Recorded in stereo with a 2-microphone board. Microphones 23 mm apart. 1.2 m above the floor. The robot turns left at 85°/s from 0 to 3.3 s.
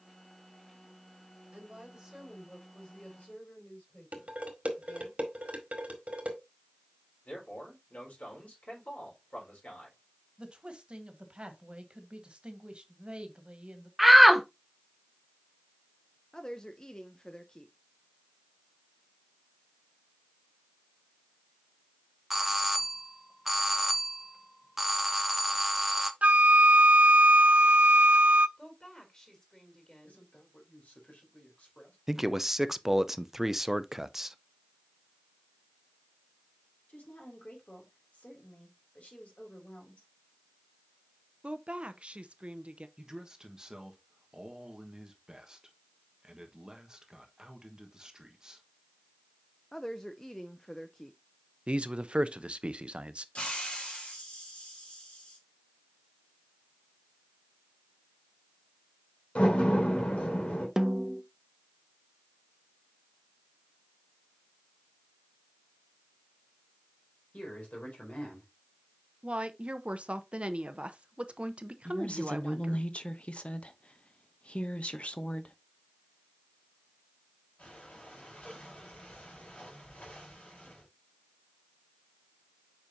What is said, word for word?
And by the sermon book was the Observer newspaper. Again. Therefore, no stones can fall from the sky. The twisting of the pathway could be distinguished vaguely in the... Ow! Others are eating for their keep. Go back, she screamed again. Isn't that what you sufficiently expressed? I think it was six bullets and three sword cuts. She was not ungrateful, certainly, but she was overwhelmed. Go back, she screamed again. He dressed himself all in his best, and at last got out into the streets. Others are eating for their keep. These were the first of the species I had... Here is the richer man. Why, you're worse off than any of us. What's going to become of you, I wonder? Noble nature, he said. Here is your sword.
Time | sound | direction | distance
1.5 | a woman speaking | 120° right | 4.5 m
4.1 | dishes clattering | 75° right (ahead or behind) | 1.7 m
7.2 | a man speaking | 80° left | 4.5 m
10.4 | a man speaking | 50° right (ahead or behind) | 1.4 m
14.0 | a shout | 5° right (ahead or behind) | 0.6 m
16.3 | a woman speaking | 30° left (ahead or behind) | 0.8 m
22.3 | a doorbell | 5° right (ahead or behind) | 0.7 m
26.2 | a flute | 75° right (ahead or behind) | 0.6 m
28.6 | a woman speaking | 30° left (ahead or behind) | 3.5 m
30.0 | a man speaking | 85° left | 4 m
32.1 | a man speaking | 10° right (ahead or behind) | 0.5 m
36.9 | a woman speaking | 80° left | 3 m
41.4 | a woman speaking | 55° right (ahead or behind) | 0.7 m
43.0 | a man speaking | 25° right (ahead or behind) | 1.3 m
49.7 | a woman speaking | 20° left (ahead or behind) | 0.6 m
51.7 | a man speaking | 50° right (ahead or behind) | 0.6 m
53.4 | a hiss | 60° left (ahead or behind) | 3 m
59.4 | a door slam | 80° left | 3 m
60.8 | a snare drum | 25° right (ahead or behind) | 0.6 m
67.3 | a man speaking | 75° left (ahead or behind) | 4 m
69.2 | a woman speaking | 55° right (ahead or behind) | 0.7 m
71.8 | a woman speaking | 60° left (ahead or behind) | 0.8 m
77.6 | breathing | 70° left (ahead or behind) | 4.5 m